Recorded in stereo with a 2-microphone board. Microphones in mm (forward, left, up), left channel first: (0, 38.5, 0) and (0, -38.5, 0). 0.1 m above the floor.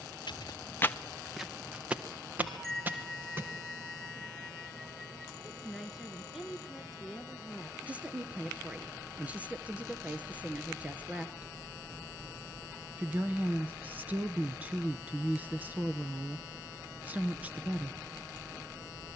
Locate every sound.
0.3 s footsteps: 80° left, 1.0 m; by 3.5 s 25° right (ahead or behind), 4.5 m
2.5 s a bell: 5° left (ahead or behind), 0.7 m
5.4 s a woman speaking: centre (ahead or behind), 1.2 m
7.8 s a woman speaking: 20° right (ahead or behind), 1.5 m
13.0 s a woman speaking: 20° right (ahead or behind), 1.1 m